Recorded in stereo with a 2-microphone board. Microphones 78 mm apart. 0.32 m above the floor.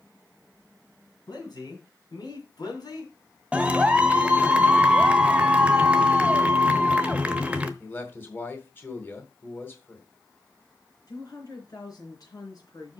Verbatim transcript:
Flimsy? Me? Flimsy? He left his wife, Julia, who was free. two hundred thousand tons per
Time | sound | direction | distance
1.3 | a man speaking | 65° left (ahead or behind) | 4 m
3.5 | a clap | 15° right (ahead or behind) | 0.8 m
7.8 | a man speaking | 30° left (ahead or behind) | 2 m
11.1 | a woman speaking | 50° left (ahead or behind) | 4 m